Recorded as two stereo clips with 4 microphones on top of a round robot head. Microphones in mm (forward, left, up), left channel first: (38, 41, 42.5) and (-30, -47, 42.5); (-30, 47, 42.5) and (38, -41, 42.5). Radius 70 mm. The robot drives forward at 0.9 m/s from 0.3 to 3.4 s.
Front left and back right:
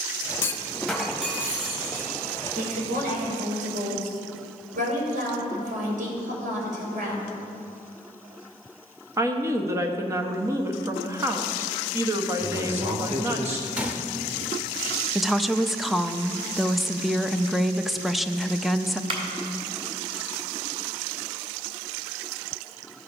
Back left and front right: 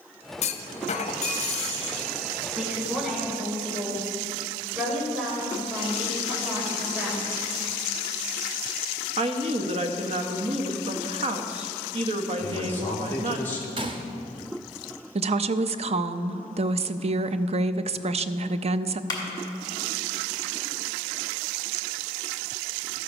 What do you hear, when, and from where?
0.4 s a clunk: 120° left, 0.8 m; by 2.1 s 160° left, 2 m
2.5 s a woman speaking: 130° right, 3 m; by 7.3 s 140° right, 3.5 m
9.2 s a woman speaking: 65° right, 1.3 m
12.4 s a man speaking: 155° right, 2 m
13.8 s a gunshot: 60° right, 0.6 m
15.2 s a woman speaking: 40° right, 0.5 m
19.1 s a clap: 175° right, 1.8 m